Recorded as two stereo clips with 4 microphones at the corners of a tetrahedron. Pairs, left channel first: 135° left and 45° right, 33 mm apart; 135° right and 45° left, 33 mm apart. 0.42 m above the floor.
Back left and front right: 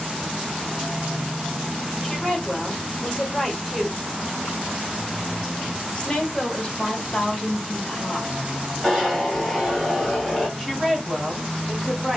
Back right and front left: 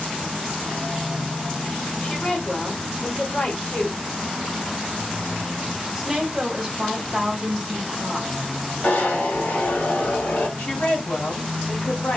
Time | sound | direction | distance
2.0 | a woman speaking | 155° right | 1.8 m
6.0 | a woman speaking | 115° left | 1.4 m
8.8 | a zipper | 145° right | 2 m
10.6 | a woman speaking | 130° right | 2.5 m